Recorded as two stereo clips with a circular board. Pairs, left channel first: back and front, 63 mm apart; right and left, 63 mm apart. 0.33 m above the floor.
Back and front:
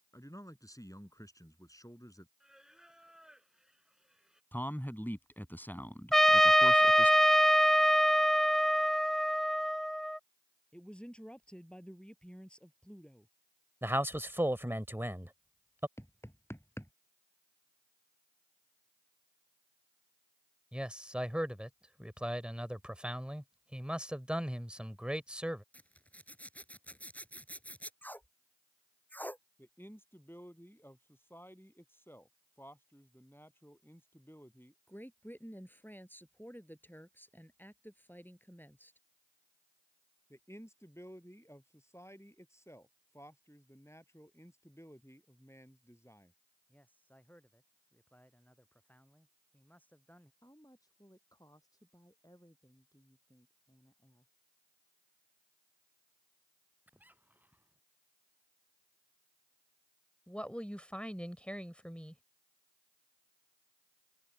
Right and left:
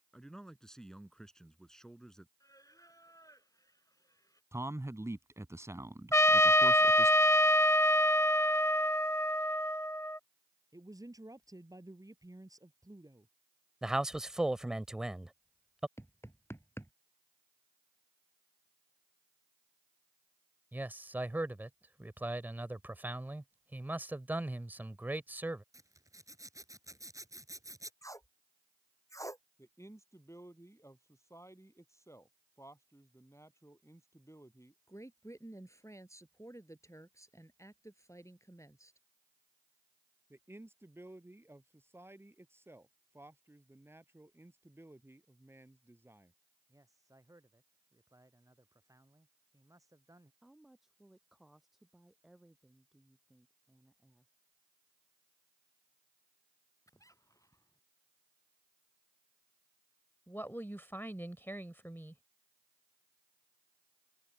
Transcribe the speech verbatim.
I do not like to see young Christians with shoulders that... Tom had leaped at the sound, like a horse at the... It was interrupted by the reappearance of Pluto. The house was full from end to end. Oh. Yes, I heard of it, replied another profoundly. He must have done him some great service. The instability of society itself fosters the natural instability. Great Britain and France supported the Turks, and active fighting commenced. The instability of society itself fosters the natural instability of man's desire. Yes, I heard of it, replied another profoundly. He must have done it. How much will it cost to buy everything, do you think? Anna asked. What will you find in caring for me?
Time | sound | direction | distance
0.1 | a man speaking | 170° right | ?
2.4 | singing | 80° right | ?
4.5 | a man speaking | 125° left | ?
6.1 | a trumpet | 100° right | ?
10.7 | a woman speaking | 105° left | ?
13.8 | a man speaking | 15° left | ?
16.0 | knocking | 135° right | ?
20.7 | a man speaking | 60° left | ?
25.7 | a zipper | 115° left | ?
28.0 | tape being pulled | 120° right | ?
29.6 | a man speaking | 130° right | ?
34.9 | a woman speaking | 125° right | ?
40.3 | a man speaking | 140° left | ?
46.7 | a man speaking | 120° left | ?
50.4 | a woman speaking | 175° left | ?
56.9 | a squeak | 60° right | ?
60.3 | a woman speaking | 120° right | ?